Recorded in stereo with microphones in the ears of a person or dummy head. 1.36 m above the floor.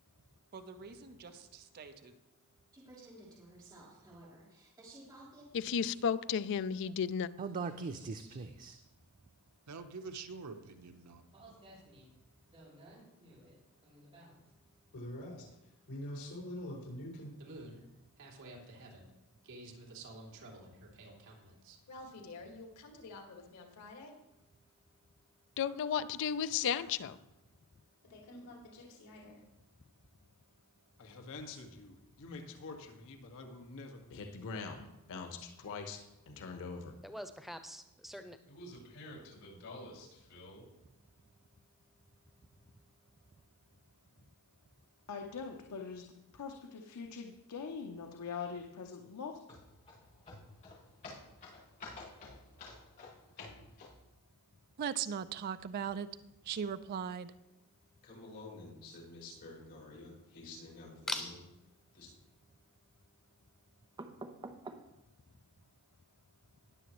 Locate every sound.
0.5 s a woman speaking: 50° right (ahead or behind), 1.1 m
2.7 s a woman speaking: 15° right (ahead or behind), 3.5 m
5.5 s a woman speaking: 60° left (ahead or behind), 0.5 m
7.4 s a man speaking: 40° right (ahead or behind), 0.6 m
9.7 s a man speaking: 90° right, 1.1 m
11.3 s a man speaking: 30° right (ahead or behind), 7 m
14.9 s a man speaking: 80° left, 6 m
17.4 s a man speaking: 65° right (ahead or behind), 3 m
21.9 s a woman speaking: 80° left, 2 m
25.6 s a woman speaking: 65° left (ahead or behind), 0.6 m
28.0 s a woman speaking: 85° left, 3 m
31.0 s a man speaking: 75° left (ahead or behind), 1.8 m
34.1 s a man speaking: 65° left (ahead or behind), 1.2 m
37.0 s a man speaking: centre (ahead or behind), 0.6 m
38.5 s a man speaking: 85° left, 6 m
45.1 s a woman speaking: 80° left, 1.0 m
49.5 s running footsteps: 25° left (ahead or behind), 4 m; by 54.0 s 50° left (ahead or behind), 6.5 m
54.8 s a woman speaking: 50° right (ahead or behind), 0.5 m
58.0 s a man speaking: 50° left (ahead or behind), 6 m
61.1 s a camera shutter: 5° left (ahead or behind), 0.7 m
64.0 s knocking: 20° right (ahead or behind), 0.8 m